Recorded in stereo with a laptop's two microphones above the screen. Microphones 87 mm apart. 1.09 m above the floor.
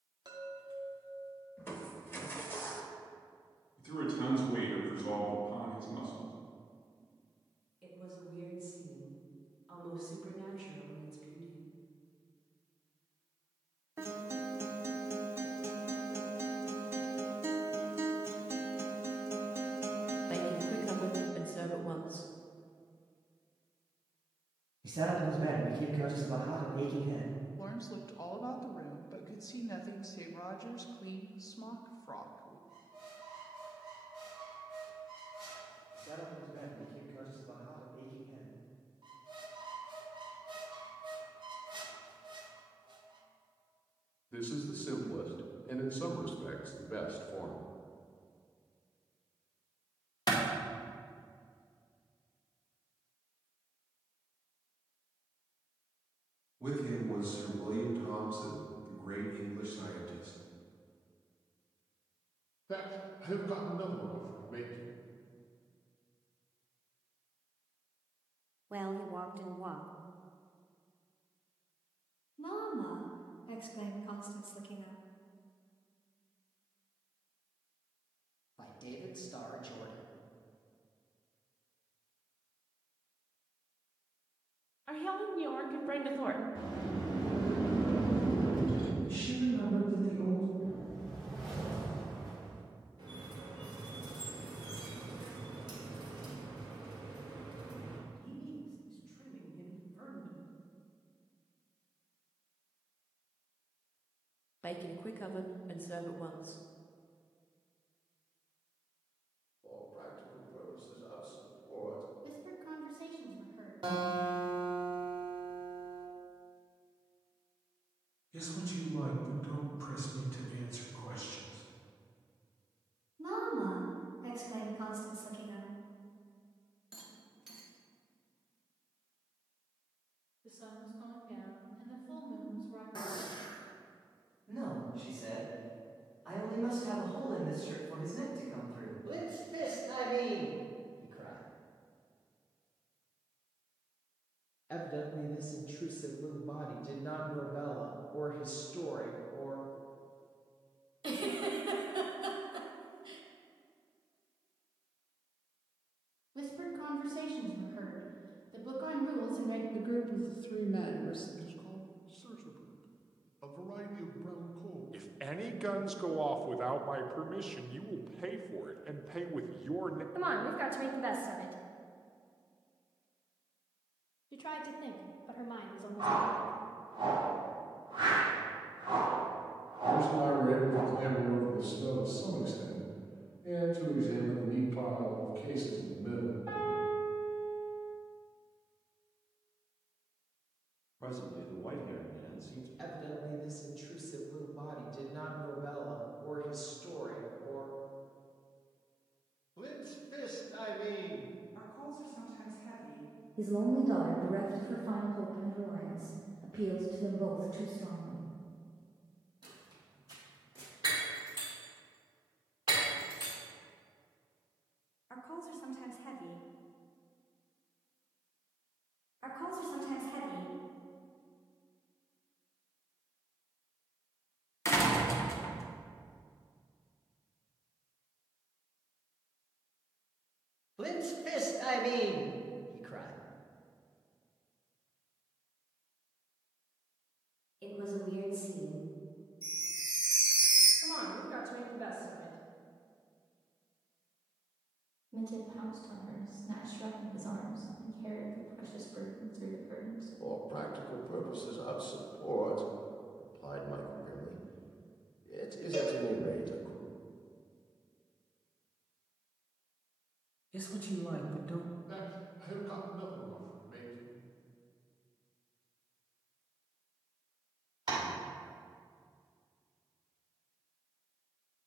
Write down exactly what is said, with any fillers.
He threw a ton's weight of resolve upon his muscle. It was a weird scene, almost supernatural in its beauty. Bake it quick oven and serve at once. He sat up in his bed and became conscious of a hot and aching head. Lawrence looked all about the room, but could see nothing save Roger's clean smock frock. He sat up in his bed and became conscious of a hot and aching head. This is the simplest, and in some respects, the best form. With him was Sir William Thomson, the great English scientist. That I have got another one for making. Well, he walked and walked. Mama! Exclaimed Constance, looking up. By David Starr Jordan. Are Helen York and Brenda Thornton? She remembered the old. He means is trimming in Vernon. Bake in a quick oven and serve at once. For all practical purposes, I support. Whispered conversations were heard. Guess what you like, but don't press me to answer questions. Mama! Exclaimed Constance, looking up. The sun was going down, and the full moon was rising. No, she said. I only must have a hole in this shirt for his neck to come through. What's this, I mean? He cried. Evidently, this intrusive little body did not know Bella, or his story, or... Whispered conversations were heard. The book on rules and read... The group of the three men was called Surturbrand, a variety of brown coal. If any guns go off without my permission, you will pay for it, and pay with your name. Come on, we've got to make the best of it. She tried to think, but her mind was almost Here's my ready to clamber over the snow to some extent, and to examine the neat pile of cases in the middle. Presently, the white-haired man seems... Evidently, this intrusive little body did not know Bella, or his story, or... Flint's fist, I mean! Our calls are sometimes heavy. His lonely daughter, bereft of her final hope and reliance, appealed to them both too strongly. Our calls are sometimes heavy. Our calls are sometimes heavy. Flint's fist, I mean! He cried. It was a weird scene. Come on, we've got to make the best of it. Minted pounced on her, snatched her up in his arms, and carried the precious burden through the curtains. For practical purposes of support, replied Michael grimly. It is at any rate a Guess what you like, but don't... That I have got another one for making.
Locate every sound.
0.2 s a chime: 50° right (ahead or behind), 0.9 m
1.6 s crushing: 25° left (ahead or behind), 0.9 m
3.8 s a man speaking: 65° left (ahead or behind), 2 m
7.8 s a woman speaking: 10° right (ahead or behind), 1.5 m
14.0 s a guitar: 25° right (ahead or behind), 0.6 m
20.3 s a woman speaking: 20° left (ahead or behind), 0.7 m
24.8 s a man speaking: 50° right (ahead or behind), 1.0 m
27.6 s a woman speaking: 40° left (ahead or behind), 0.6 m
32.7 s a squeak: 5° right (ahead or behind), 2.0 m
35.9 s a man speaking: 35° right (ahead or behind), 2.5 m
39.0 s a squeak: 60° right (ahead or behind), 0.6 m
44.3 s a man speaking: 20° left (ahead or behind), 1.0 m
50.3 s a clap: 45° left (ahead or behind), 1.0 m
56.6 s a man speaking: 25° right (ahead or behind), 1.5 m
62.7 s a man speaking: 40° left (ahead or behind), 1.1 m
68.7 s a woman speaking: 20° right (ahead or behind), 0.6 m
72.4 s a woman speaking: 85° left, 0.8 m
78.6 s a man speaking: 55° left (ahead or behind), 0.9 m
84.9 s a woman speaking: 15° left (ahead or behind), 0.5 m
86.5 s a sliding door: 55° left (ahead or behind), 1.4 m
89.0 s a woman speaking: 25° left (ahead or behind), 1.5 m
90.6 s a whoosh: centre (ahead or behind), 1.0 m
93.0 s a squeak: 50° right (ahead or behind), 2 m
98.1 s a man speaking: 5° left (ahead or behind), 2 m
104.6 s a woman speaking: 20° left (ahead or behind), 0.6 m
109.6 s a man speaking: 50° left (ahead or behind), 1.6 m
112.2 s a woman speaking: 65° right (ahead or behind), 1.2 m
113.8 s a guitar: 70° right (ahead or behind), 1.2 m
118.3 s a man speaking: 30° left (ahead or behind), 1.5 m
123.2 s a woman speaking: 40° right (ahead or behind), 1.4 m
126.9 s a rattle: 5° right (ahead or behind), 0.9 m
130.4 s a woman speaking: 15° right (ahead or behind), 1.3 m
132.9 s a gunshot: 60° left (ahead or behind), 0.6 m
134.5 s a man speaking: 5° right (ahead or behind), 2 m
139.1 s a man speaking: 65° right (ahead or behind), 0.8 m
144.7 s a woman speaking: 20° left (ahead or behind), 0.5 m
151.0 s a giggle: 65° right (ahead or behind), 0.9 m
156.3 s a woman speaking: 55° right (ahead or behind), 1.2 m
159.7 s a woman speaking: 65° left (ahead or behind), 0.7 m
161.4 s a man speaking: centre (ahead or behind), 0.6 m
164.9 s a man speaking: 5° right (ahead or behind), 0.5 m
170.2 s a woman speaking: 20° right (ahead or behind), 0.5 m
174.3 s a woman speaking: 60° left (ahead or behind), 0.7 m
176.0 s a whoosh: 60° right (ahead or behind), 1.3 m
179.8 s a man speaking: 30° left (ahead or behind), 2.5 m
186.5 s a piano: 35° right (ahead or behind), 1.8 m
191.0 s a man speaking: 35° left (ahead or behind), 0.7 m
192.8 s a woman speaking: centre (ahead or behind), 0.9 m
199.6 s a man speaking: 50° left (ahead or behind), 1.1 m
201.6 s a woman speaking: 45° left (ahead or behind), 1.4 m
203.4 s a woman speaking: 40° right (ahead or behind), 0.7 m
209.4 s footsteps: 55° right (ahead or behind), 2 m; by 210.7 s 30° right (ahead or behind), 2.5 m
210.8 s breaking glass: 50° right (ahead or behind), 2 m
215.1 s a woman speaking: 30° left (ahead or behind), 0.7 m
219.2 s a woman speaking: 50° right (ahead or behind), 2.0 m
224.7 s a door slam: 30° left (ahead or behind), 0.6 m
230.8 s a man speaking: 5° right (ahead or behind), 0.7 m
237.6 s a woman speaking: 10° left (ahead or behind), 1.6 m
239.4 s a chime: 75° left (ahead or behind), 1.4 m
240.8 s a woman speaking: 25° right (ahead or behind), 1.2 m
245.1 s a woman speaking: 40° right (ahead or behind), 1.8 m
250.2 s a man speaking: 60° left (ahead or behind), 1.0 m
255.7 s a cowbell: 10° left (ahead or behind), 1.4 m
260.5 s a man speaking: 20° left (ahead or behind), 1.2 m
261.9 s a man speaking: centre (ahead or behind), 1.5 m
267.9 s tapping: 55° right (ahead or behind), 2 m